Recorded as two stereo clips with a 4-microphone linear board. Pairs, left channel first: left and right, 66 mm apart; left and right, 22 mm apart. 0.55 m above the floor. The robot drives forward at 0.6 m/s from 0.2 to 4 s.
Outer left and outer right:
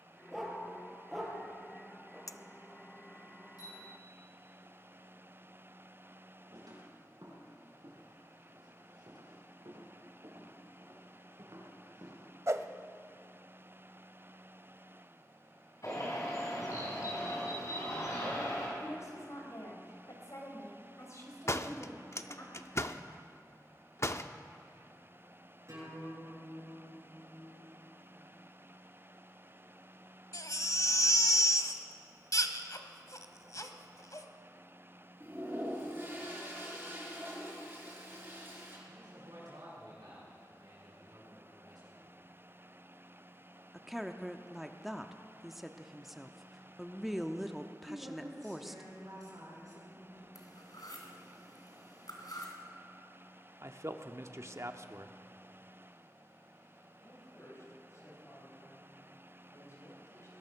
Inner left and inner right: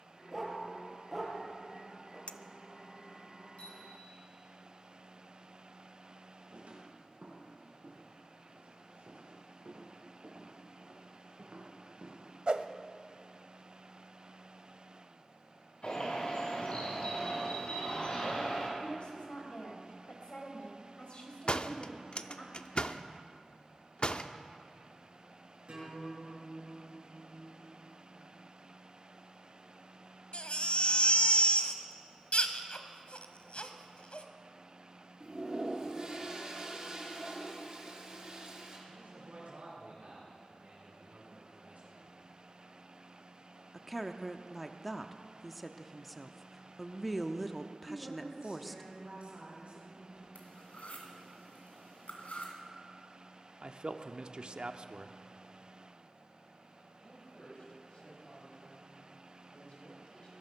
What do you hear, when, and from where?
0.3 s a dog barking: centre (ahead or behind), 3.5 m
2.3 s a clink: 55° left (ahead or behind), 0.5 m; by 3.2 s 40° left (ahead or behind), 0.7 m
3.6 s a bicycle bell: 70° left (ahead or behind), 7.5 m
6.5 s footsteps: 75° right (ahead or behind), 6 m; by 12.3 s 55° right (ahead or behind), 5.5 m
12.5 s a whoosh: 45° right (ahead or behind), 0.7 m
15.8 s a bird: 50° left (ahead or behind), 5 m
18.8 s a woman speaking: 50° left (ahead or behind), 3.5 m
21.5 s a door slam: 45° left (ahead or behind), 0.6 m
25.7 s a guitar: 50° right (ahead or behind), 6.5 m
30.3 s a baby crying: 55° left (ahead or behind), 1.0 m
35.2 s a toilet flushing: 35° right (ahead or behind), 4.5 m
38.9 s a man speaking: 80° right, 5.5 m
43.7 s a woman speaking: centre (ahead or behind), 0.6 m
47.8 s a woman speaking: 60° right (ahead or behind), 6 m
50.4 s cutlery clinking: 70° left (ahead or behind), 2.5 m
53.6 s a man speaking: 45° right (ahead or behind), 0.8 m
57.0 s a man speaking: 45° left (ahead or behind), 4.5 m